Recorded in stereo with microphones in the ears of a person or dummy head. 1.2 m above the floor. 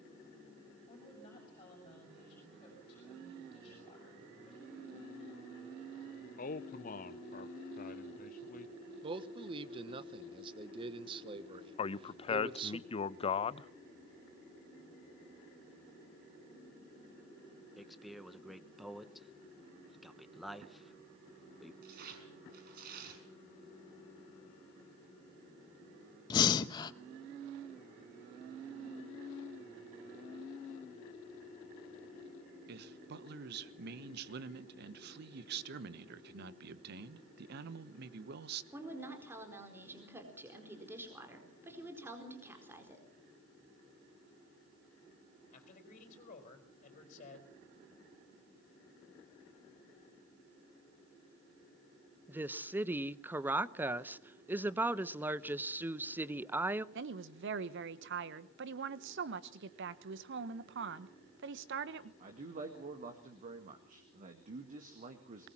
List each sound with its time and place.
0.9 s a woman speaking: 35° left (ahead or behind), 7.5 m
6.4 s a man speaking: 40° left (ahead or behind), 0.6 m
9.0 s a man speaking: 25° right (ahead or behind), 1.0 m
11.8 s a man speaking: 30° left (ahead or behind), 0.7 m
17.8 s a man speaking: 5° left (ahead or behind), 1.3 m
21.8 s tearing paper: 55° right (ahead or behind), 5.5 m
26.3 s breathing: 30° left (ahead or behind), 1.1 m
32.7 s a man speaking: 55° right (ahead or behind), 1.0 m
38.7 s a woman speaking: 10° right (ahead or behind), 4 m
45.5 s a man speaking: 50° left (ahead or behind), 5.5 m
52.3 s a woman speaking: 10° right (ahead or behind), 0.8 m
57.0 s a woman speaking: 60° right (ahead or behind), 1.1 m
62.2 s a man speaking: 40° right (ahead or behind), 1.9 m